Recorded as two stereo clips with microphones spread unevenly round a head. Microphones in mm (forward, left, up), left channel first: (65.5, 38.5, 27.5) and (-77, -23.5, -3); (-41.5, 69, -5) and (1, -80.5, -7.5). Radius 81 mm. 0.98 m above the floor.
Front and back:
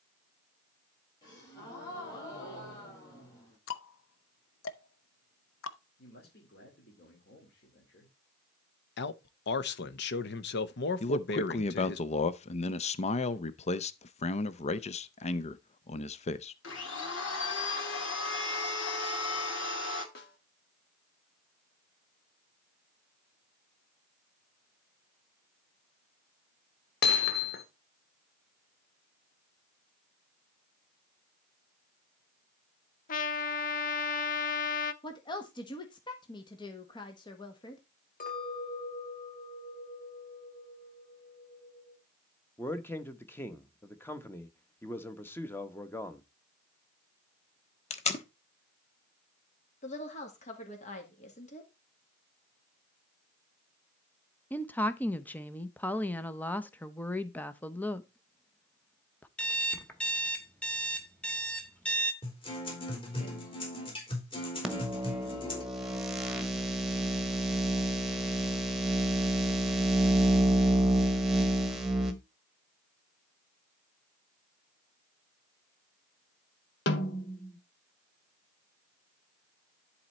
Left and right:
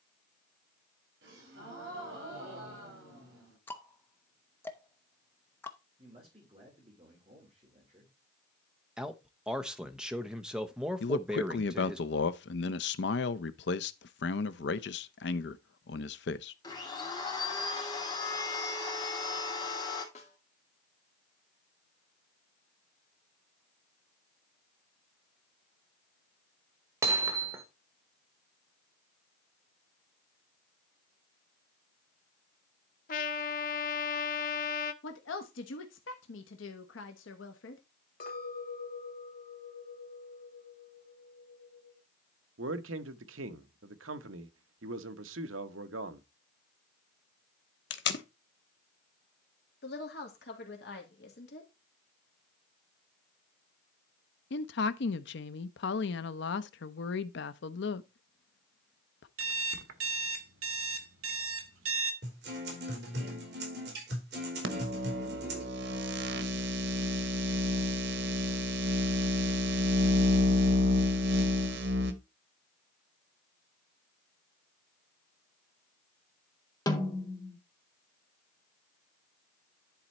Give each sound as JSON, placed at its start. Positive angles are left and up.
{"t": 1.2, "sound": "a gasp", "azimuth_deg": -45, "distance_m": 5.5}
{"t": 3.7, "sound": "ticking", "azimuth_deg": 25, "distance_m": 0.7}
{"t": 6.0, "sound": "a man speaking", "azimuth_deg": -15, "distance_m": 3.0}
{"t": 9.0, "sound": "a man speaking", "azimuth_deg": 10, "distance_m": 0.8}
{"t": 11.0, "sound": "a man speaking", "azimuth_deg": 80, "distance_m": 0.6}
{"t": 16.6, "sound": "a blender", "azimuth_deg": 35, "distance_m": 2.5}
{"t": 20.1, "sound": "a snare drum", "azimuth_deg": 50, "distance_m": 2.0}
{"t": 27.0, "sound": "hammering", "azimuth_deg": 0, "distance_m": 1.2}
{"t": 33.1, "sound": "a trumpet", "azimuth_deg": 60, "distance_m": 0.7}
{"t": 35.0, "sound": "a woman speaking", "azimuth_deg": 90, "distance_m": 1.1}
{"t": 38.2, "sound": "a clink", "azimuth_deg": 65, "distance_m": 2.5}
{"t": 42.6, "sound": "a man speaking", "azimuth_deg": -55, "distance_m": 0.8}
{"t": 47.9, "sound": "tape being pulled", "azimuth_deg": 75, "distance_m": 1.1}
{"t": 49.8, "sound": "a woman speaking", "azimuth_deg": 75, "distance_m": 2.0}
{"t": 54.5, "sound": "a woman speaking", "azimuth_deg": 110, "distance_m": 0.8}
{"t": 59.4, "sound": "an alarm clock", "azimuth_deg": -60, "distance_m": 1.3}
{"t": 62.2, "sound": "a guitar", "azimuth_deg": -40, "distance_m": 3.5}
{"t": 64.6, "sound": "a microwave", "azimuth_deg": -75, "distance_m": 1.3}
{"t": 76.9, "sound": "a snare drum", "azimuth_deg": 35, "distance_m": 1.4}